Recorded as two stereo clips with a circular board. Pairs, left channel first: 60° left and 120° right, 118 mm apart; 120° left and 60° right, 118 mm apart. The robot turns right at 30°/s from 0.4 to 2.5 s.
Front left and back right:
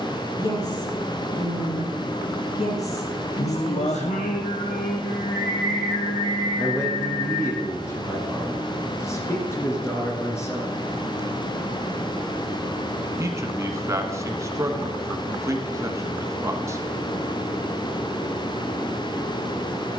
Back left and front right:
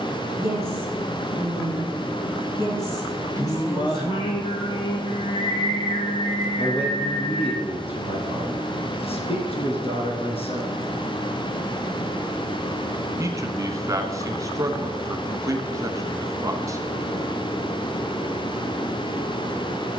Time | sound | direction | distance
0.4 | a woman speaking | straight ahead | 4.5 m
3.4 | singing | 70° left | 1.6 m
6.6 | a man speaking | 120° left | 2 m
13.2 | a man speaking | 85° right | 1.2 m